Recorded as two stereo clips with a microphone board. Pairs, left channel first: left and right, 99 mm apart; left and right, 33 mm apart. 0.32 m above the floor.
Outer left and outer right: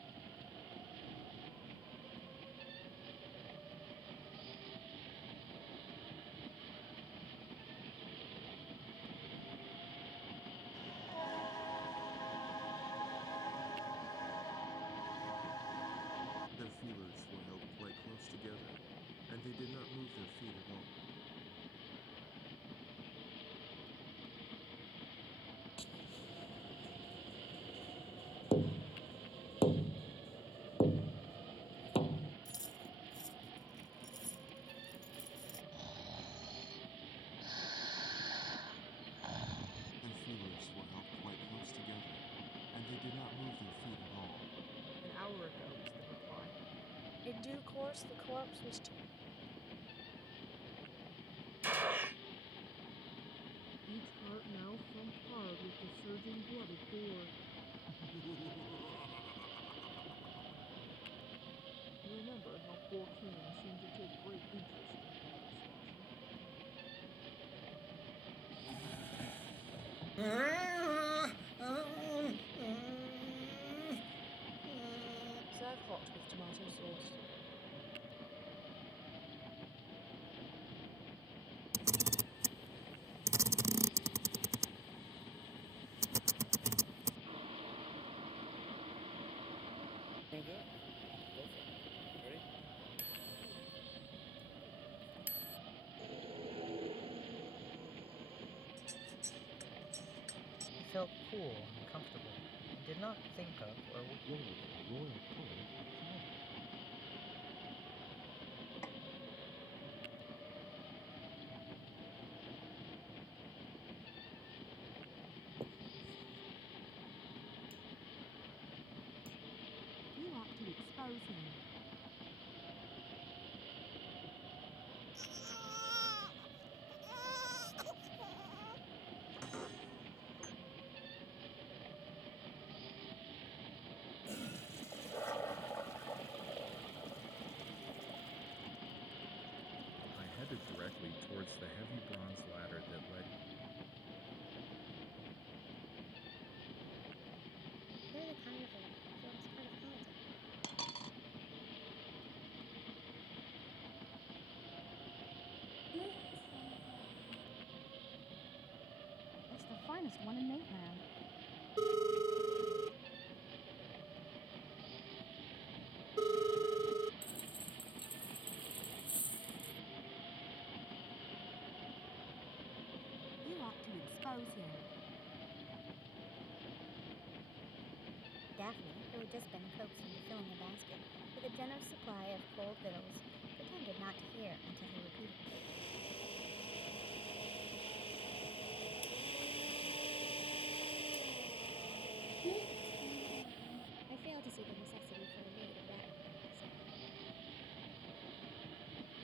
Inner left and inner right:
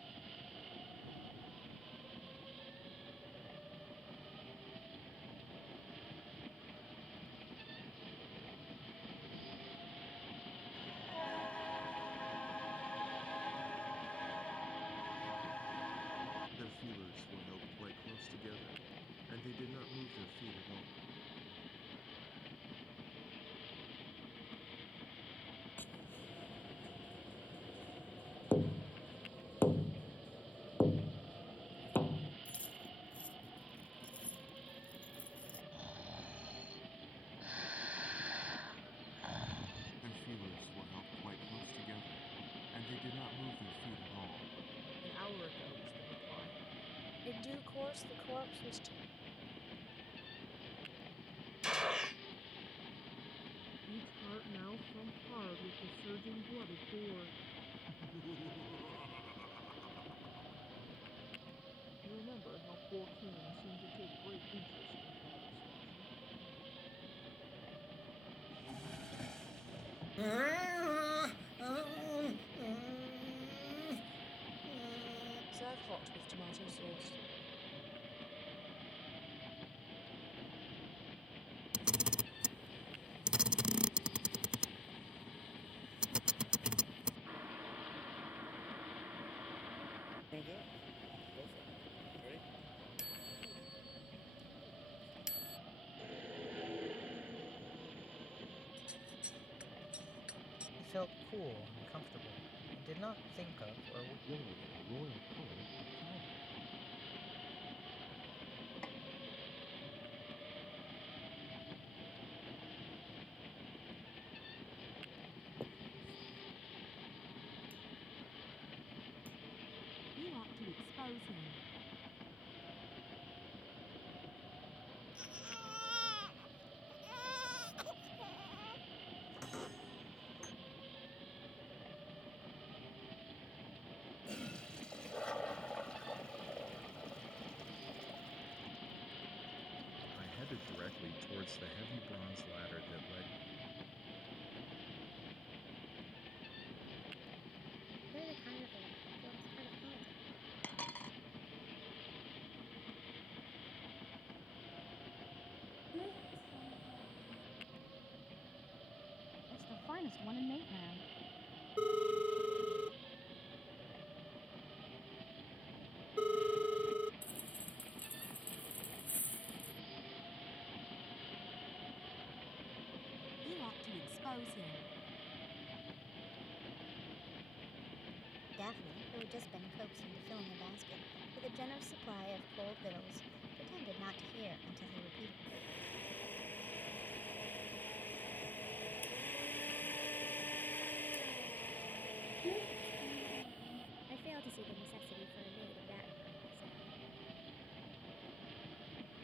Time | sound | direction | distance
10.7 | a bell | 45° left (ahead or behind) | ?
16.6 | a man speaking | 30° left (ahead or behind) | ?
25.8 | tapping | 80° left | ?
32.5 | keys jangling | 45° left (ahead or behind) | ?
35.7 | snoring | 50° right (ahead or behind) | ?
40.0 | a man speaking | 55° left (ahead or behind) | ?
45.0 | a woman speaking | 10° right (ahead or behind) | ?
47.2 | a woman speaking | centre (ahead or behind) | ?
51.6 | a gunshot | 20° right (ahead or behind) | ?
53.9 | a woman speaking | 55° left (ahead or behind) | ?
57.9 | laughter | 25° left (ahead or behind) | ?
62.0 | a woman speaking | 30° left (ahead or behind) | ?
68.5 | a drawer | 20° left (ahead or behind) | ?
70.2 | crying | 5° left (ahead or behind) | ?
75.5 | a woman speaking | 15° right (ahead or behind) | ?
81.7 | a camera shutter | 35° right (ahead or behind) | ?
87.3 | boiling | 85° right | ?
90.3 | a bicycle bell | 15° right (ahead or behind) | ?
96.0 | a whoosh | 80° right | ?
98.8 | scissors | 30° right (ahead or behind) | ?
100.8 | a man speaking | 15° left (ahead or behind) | ?
104.2 | a man speaking | 80° right | ?
108.8 | a snare drum | 30° left (ahead or behind) | ?
115.6 | a finger snap | 65° right (ahead or behind) | ?
120.2 | a woman speaking | 5° left (ahead or behind) | ?
125.2 | a baby crying | 35° right (ahead or behind) | ?
129.2 | a bell | 5° left (ahead or behind) | ?
134.2 | a toilet flushing | 30° left (ahead or behind) | ?
140.2 | a man speaking | 20° left (ahead or behind) | ?
148.1 | a woman speaking | 35° right (ahead or behind) | ?
150.6 | a dropped coin | 65° left (ahead or behind) | ?
155.9 | a child speaking | 25° right (ahead or behind) | ?
159.5 | a woman speaking | 30° left (ahead or behind) | ?
161.8 | a phone ringing | 40° right (ahead or behind) | ?
167.2 | a dropped coin | 55° left (ahead or behind) | ?
173.4 | a woman speaking | 15° left (ahead or behind) | ?
178.6 | a woman speaking | 20° right (ahead or behind) | ?
185.5 | a blender | 75° left (ahead or behind) | ?
192.4 | a child speaking | 60° left (ahead or behind) | ?
194.1 | a woman speaking | 80° right | ?